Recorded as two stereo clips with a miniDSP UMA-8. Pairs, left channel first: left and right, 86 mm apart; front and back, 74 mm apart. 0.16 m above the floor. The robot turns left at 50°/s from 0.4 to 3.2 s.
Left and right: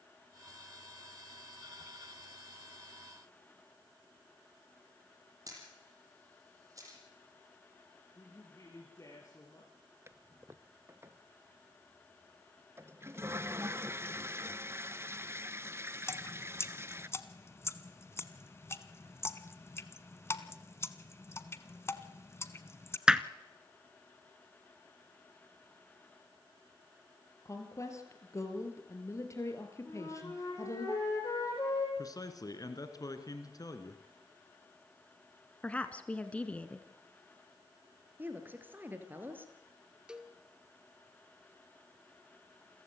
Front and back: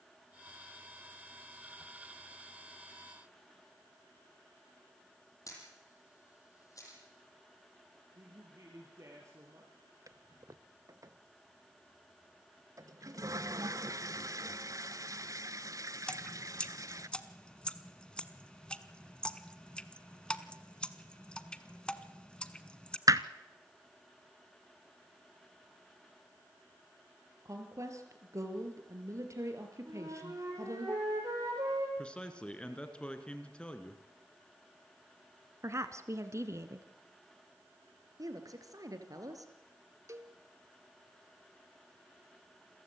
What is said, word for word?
Do you really care so much? Conquest, gold, and military occupation had a... Precisely, and that's what I came to tell you. Perhaps we have deviated. He looks excited, fellows.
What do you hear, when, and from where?
5.5 s a camera shutter: 40° right, 6.5 m
8.2 s a man speaking: 140° left, 4 m
10.1 s a toilet flushing: 145° right, 0.8 m
16.1 s dripping: 65° left, 0.9 m
23.1 s hammering: 170° right, 0.7 m
27.4 s a woman speaking: 140° left, 3.5 m
29.9 s a flute: 145° left, 8 m
32.0 s a man speaking: 70° left, 2.5 m
35.6 s a woman speaking: 160° left, 1.5 m
38.2 s a woman speaking: 155° right, 3 m
40.1 s a cowbell: 165° right, 1.1 m